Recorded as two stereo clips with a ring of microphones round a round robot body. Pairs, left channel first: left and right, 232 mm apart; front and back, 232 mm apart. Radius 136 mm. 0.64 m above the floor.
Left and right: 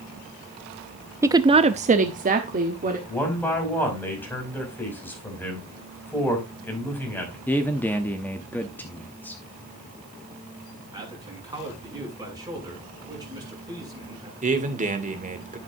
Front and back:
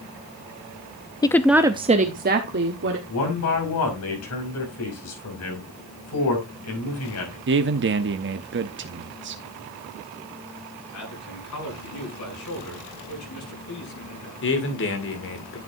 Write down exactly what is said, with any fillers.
He could not have said exactly what it... One by one they turned their faces from him, for, in looking at him... Dave and Dandy made good teammates. Atherton collared the youth by the shoulder, which Mister Pleasant... Dave and Dandy made good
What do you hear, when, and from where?
1.2 s a woman speaking: 30° right, 0.6 m; by 3.0 s 145° right, 1.4 m
3.1 s a man speaking: 10° left, 5.5 m
7.5 s a man speaking: 170° left, 0.7 m
10.9 s a man speaking: 15° right, 7 m
14.4 s a man speaking: 35° right, 2.5 m